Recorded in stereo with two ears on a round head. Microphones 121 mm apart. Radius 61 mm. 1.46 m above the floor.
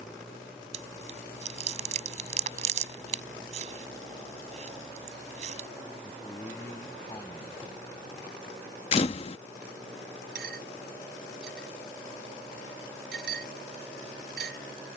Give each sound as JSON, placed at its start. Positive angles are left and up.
{"t": 0.7, "sound": "chewing", "side_deg": -50}
{"t": 6.0, "sound": "a man speaking", "side_deg": 20}
{"t": 8.9, "sound": "a camera shutter", "side_deg": 45}
{"t": 10.3, "sound": "cutlery clinking", "side_deg": -75}